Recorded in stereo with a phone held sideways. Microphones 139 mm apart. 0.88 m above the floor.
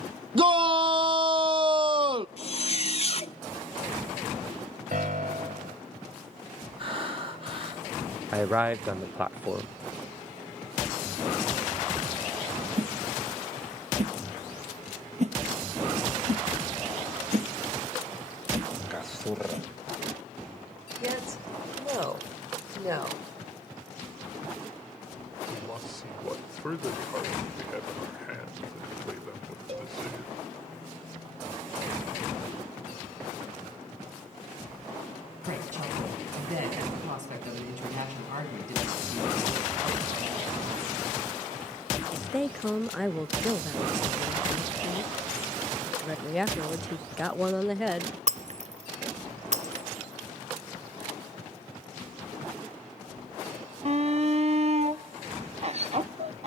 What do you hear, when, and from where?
0.3 s a shout: 35° right (ahead or behind), 0.5 m
2.4 s a zipper: 45° left (ahead or behind), 0.9 m
4.9 s a piano: 70° right (ahead or behind), 1.8 m
6.8 s breathing: 40° right (ahead or behind), 5.5 m
8.3 s a man speaking: 10° right (ahead or behind), 0.6 m
12.8 s a whoosh: 50° right (ahead or behind), 1.2 m
18.9 s a man speaking: centre (ahead or behind), 0.7 m
21.0 s a woman speaking: 20° right (ahead or behind), 4 m
25.5 s a man speaking: centre (ahead or behind), 3 m
29.7 s a cowbell: 45° right (ahead or behind), 2.5 m
35.5 s a woman speaking: 60° right (ahead or behind), 8 m
42.1 s a woman speaking: centre (ahead or behind), 0.5 m
48.3 s breaking glass: 50° right (ahead or behind), 0.9 m
53.9 s a shout: 45° right (ahead or behind), 1.3 m